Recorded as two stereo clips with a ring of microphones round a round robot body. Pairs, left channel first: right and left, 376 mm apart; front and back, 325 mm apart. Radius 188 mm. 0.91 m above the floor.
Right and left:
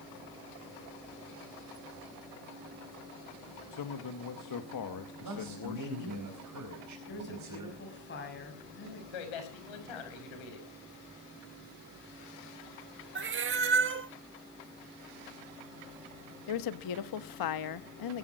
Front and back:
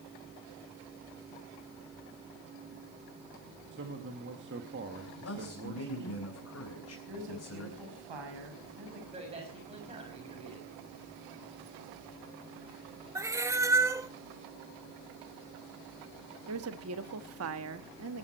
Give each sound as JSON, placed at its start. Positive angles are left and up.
{"t": 3.7, "sound": "a man speaking", "azimuth_deg": -125, "distance_m": 1.7}
{"t": 5.2, "sound": "a man speaking", "azimuth_deg": 45, "distance_m": 4.5}
{"t": 7.1, "sound": "a woman speaking", "azimuth_deg": -155, "distance_m": 7.5}
{"t": 9.1, "sound": "a man speaking", "azimuth_deg": -105, "distance_m": 6.5}
{"t": 13.2, "sound": "a cat meowing", "azimuth_deg": 105, "distance_m": 0.7}
{"t": 16.5, "sound": "a woman speaking", "azimuth_deg": -125, "distance_m": 1.2}